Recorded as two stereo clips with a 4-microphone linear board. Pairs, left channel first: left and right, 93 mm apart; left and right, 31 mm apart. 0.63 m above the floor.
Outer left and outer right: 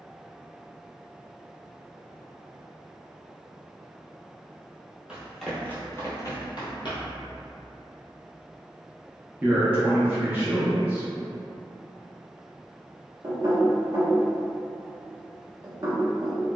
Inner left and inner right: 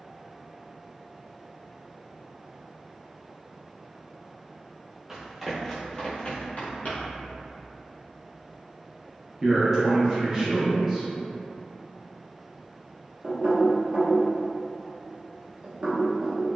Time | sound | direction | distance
5.1 | running footsteps | 10° right (ahead or behind) | 0.9 m
9.4 | a man speaking | 15° right (ahead or behind) | 0.6 m
13.2 | knocking | 35° right (ahead or behind) | 0.8 m